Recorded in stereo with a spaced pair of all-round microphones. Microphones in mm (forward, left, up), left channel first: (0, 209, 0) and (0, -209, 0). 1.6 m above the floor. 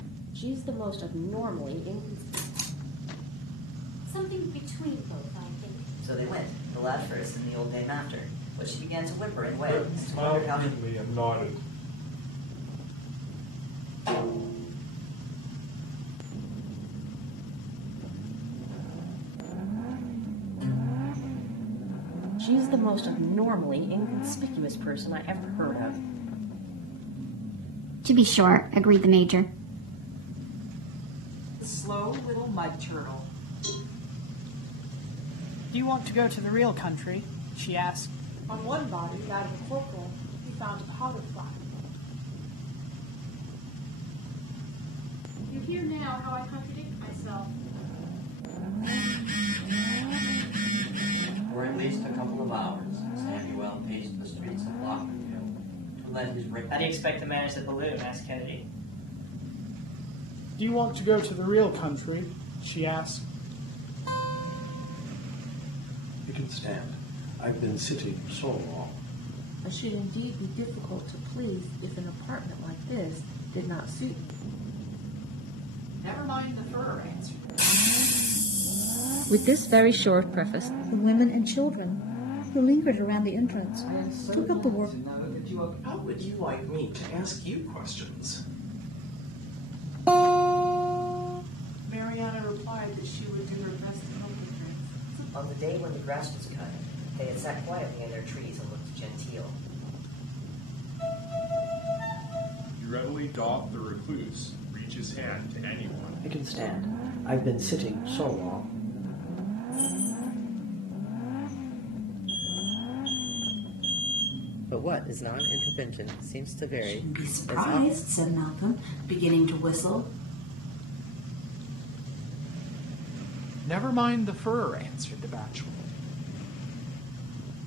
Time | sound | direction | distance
0.3 | a woman speaking | 10° right (ahead or behind) | 3 m
2.3 | a camera shutter | 40° right (ahead or behind) | 6.5 m
4.1 | a woman speaking | 60° left (ahead or behind) | 6 m
6.0 | a man speaking | 85° left | 6.5 m
9.7 | a man speaking | 75° left (ahead or behind) | 6 m
14.1 | a snare drum | 70° left (ahead or behind) | 6.5 m
20.6 | a guitar | 60° left (ahead or behind) | 3 m
22.4 | a woman speaking | 85° right | 1.0 m
28.1 | a woman speaking | 55° right (ahead or behind) | 0.5 m
31.6 | a woman speaking | 70° left (ahead or behind) | 3.5 m
33.6 | a cowbell | 10° right (ahead or behind) | 7 m
35.7 | a man speaking | 65° left (ahead or behind) | 0.6 m
38.5 | a woman speaking | 10° right (ahead or behind) | 3.5 m
45.5 | a woman speaking | 45° left (ahead or behind) | 6.5 m
48.8 | a phone buzzing | 20° right (ahead or behind) | 1.5 m
51.5 | a man speaking | 85° left | 7.5 m
56.7 | a man speaking | 80° left | 3.5 m
60.6 | a man speaking | 10° left (ahead or behind) | 2 m
64.1 | a guitar | 55° right (ahead or behind) | 1.4 m
66.3 | a man speaking | 75° left (ahead or behind) | 3 m
69.6 | a woman speaking | 30° left (ahead or behind) | 1.5 m
76.0 | a woman speaking | 45° right (ahead or behind) | 4 m
77.6 | a hiss | 75° left (ahead or behind) | 1.1 m
79.3 | a woman speaking | 25° right (ahead or behind) | 0.6 m
80.9 | a woman speaking | 20° left (ahead or behind) | 1.3 m
83.9 | a man speaking | 55° left (ahead or behind) | 2 m
85.8 | a woman speaking | 80° left | 5.5 m
90.1 | a guitar | 5° right (ahead or behind) | 0.5 m
91.9 | a woman speaking | 50° right (ahead or behind) | 3 m
95.3 | a man speaking | 85° left | 7.5 m
101.0 | a violin | centre (ahead or behind) | 5 m
102.8 | a man speaking | 30° left (ahead or behind) | 2.5 m
106.2 | a man speaking | 5° right (ahead or behind) | 3 m
109.7 | keys jangling | 65° right (ahead or behind) | 3.5 m
112.3 | an alarm | 70° left (ahead or behind) | 4.5 m
114.7 | a man speaking | 20° left (ahead or behind) | 0.9 m
116.8 | a woman speaking | 45° left (ahead or behind) | 3 m
123.7 | a woman speaking | centre (ahead or behind) | 1.8 m